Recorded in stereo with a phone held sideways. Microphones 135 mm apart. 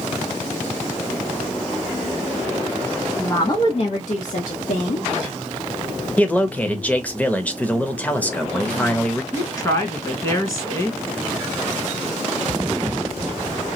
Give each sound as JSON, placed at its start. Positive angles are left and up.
{"t": 3.2, "sound": "a woman speaking", "side_deg": 20, "distance_m": 0.9}
{"t": 6.2, "sound": "a man speaking", "side_deg": 10, "distance_m": 0.7}
{"t": 9.3, "sound": "a woman speaking", "side_deg": 25, "distance_m": 1.3}